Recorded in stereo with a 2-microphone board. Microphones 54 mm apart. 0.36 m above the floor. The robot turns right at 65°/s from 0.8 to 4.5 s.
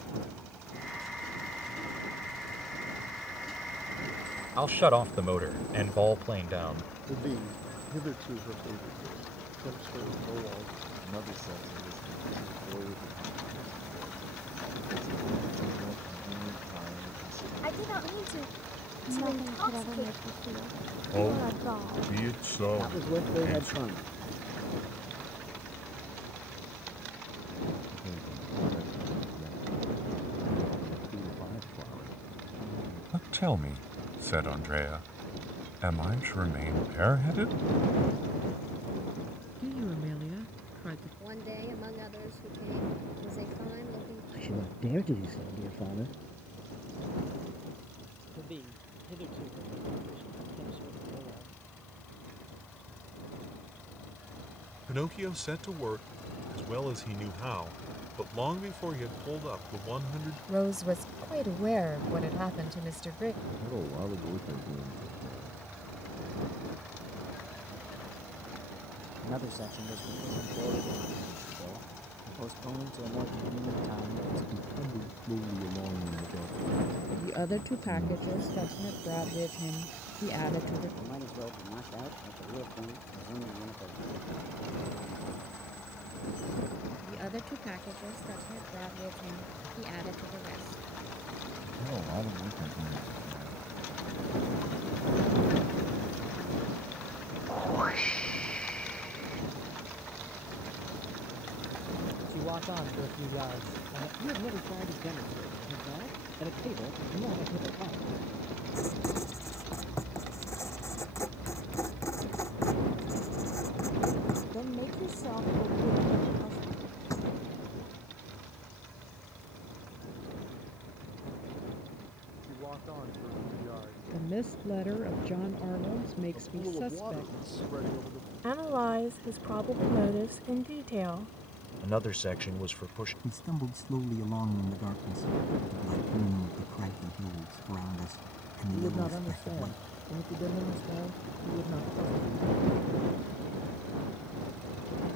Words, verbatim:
I'll shut off the motor and vol plane down. Will be hitherto her favorite place. Transfer no walls. Another sense of this continued flow with the convenient time. I did not mean to. Nothing could ever make you feel. Oh, be it so. That was when they had fun. Tell me, said Andrea, am I to remain bareheaded? Do you, Amelia? Cried the... One day, among others who came, was a fine-looking... I should not dare to do so, dear father. For being hitherto... Pinocchio set to work as well as he knew how, but long before he had pulled up the one hundred... Rose was quite aware of what had happened to Mister Brick. Oh, I was working. Another section was the prison forward and postponing to a more convenient time. Slowly along in the dark. The other two packages that Smith brought with him, he added to the... I might as well be knocked out at the real thing as in the uniform. The other two packages that Smith brought with him, he added to the rest. Oh, I don't think I can. She walked on for a few yards. Uh, you have never tried to demonstrate, have you? At a table, not a table top. Then make yourself a on for a few yards. The missed letter of John Arnold's makes me suspect. Analyze his probable motives in detail. Another section was for push. We stumbled slowly along in the darkness, like green with the craggy hills around us, and the would not understand. And if you didn't understand, you would not.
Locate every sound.
4.6 s a man speaking: 40° right (ahead or behind)
7.1 s a man speaking: 25° right (ahead or behind)
11.0 s a man speaking: 55° right (ahead or behind)
17.6 s a woman speaking: 55° left (ahead or behind)
19.1 s a woman speaking: 60° right (ahead or behind)
21.1 s a man speaking: 40° left (ahead or behind)
22.8 s a man speaking: 10° left (ahead or behind)
27.9 s a man speaking: 70° left (ahead or behind)
33.1 s a man speaking: 45° right (ahead or behind)
39.6 s a woman speaking: 15° right (ahead or behind)
41.2 s a woman speaking: 60° right (ahead or behind)
44.3 s a man speaking: 20° left (ahead or behind)
48.4 s a man speaking: 20° right (ahead or behind)
54.9 s a man speaking: 5° right (ahead or behind)
60.5 s a woman speaking: 5° right (ahead or behind)
63.4 s a man speaking: 55° right (ahead or behind)
69.2 s a man speaking: 65° right (ahead or behind)
74.5 s a man speaking: 45° left (ahead or behind)
77.2 s a woman speaking: 80° left
81.0 s a man speaking: 40° left (ahead or behind)
87.0 s a woman speaking: centre (ahead or behind)
91.6 s a man speaking: 60° right (ahead or behind)
97.5 s a whoosh: 20° left (ahead or behind)
102.3 s a man speaking: 65° right (ahead or behind)
104.2 s a man speaking: 25° right (ahead or behind)
108.7 s writing: 55° left (ahead or behind)
114.5 s a woman speaking: 75° left (ahead or behind)
116.7 s a drawer: 75° left (ahead or behind)
122.4 s a man speaking: 80° right
124.1 s a woman speaking: 20° left (ahead or behind)
126.3 s a man speaking: centre (ahead or behind)
128.4 s a woman speaking: 40° right (ahead or behind)
131.8 s a man speaking: 25° left (ahead or behind)
133.2 s a man speaking: 65° left (ahead or behind)
138.7 s a man speaking: 55° left (ahead or behind)